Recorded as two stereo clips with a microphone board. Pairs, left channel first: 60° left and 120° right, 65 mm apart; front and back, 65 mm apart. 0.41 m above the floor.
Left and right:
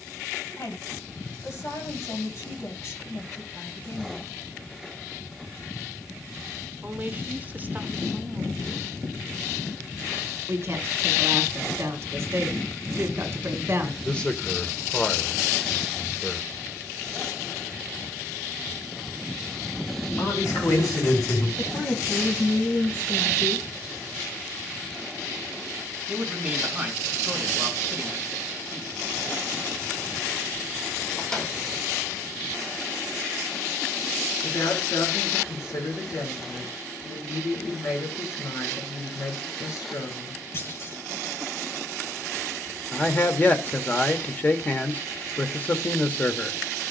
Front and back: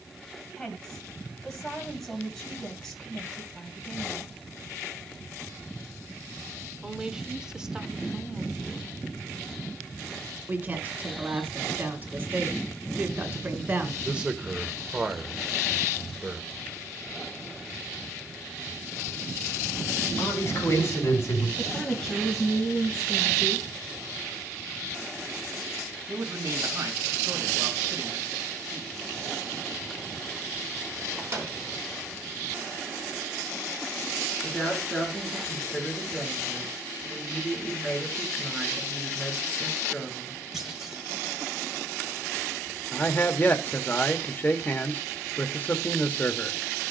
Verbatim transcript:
Hence, the silence on the two decks connected by the gangway. Only if she used to stop the song. We can't take Alaska down to the station. We've got to bring it down. This occurred prior to birth. Are these coincidences? The furniture is new and scanty. It would remain behind to destroy it while sitting at the Without stopping to consider the danger, he immediately made up his mind that he would make the struggle. I have yet, says I, to shake hands with the subpoena server.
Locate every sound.
0.6 s a woman speaking: 85° left, 2.5 m
6.8 s a woman speaking: 110° right, 0.9 m
10.5 s a woman speaking: 135° right, 1.9 m
14.1 s a man speaking: 120° left, 0.9 m
20.2 s a man speaking: 45° left, 4 m
21.6 s a woman speaking: 85° left, 2.5 m
26.1 s a man speaking: 145° left, 2.5 m
31.2 s a microwave: 135° left, 4 m
34.4 s a woman speaking: 90° left, 4.5 m
40.5 s a clunk: 100° left, 1.8 m
42.9 s a man speaking: 30° left, 0.9 m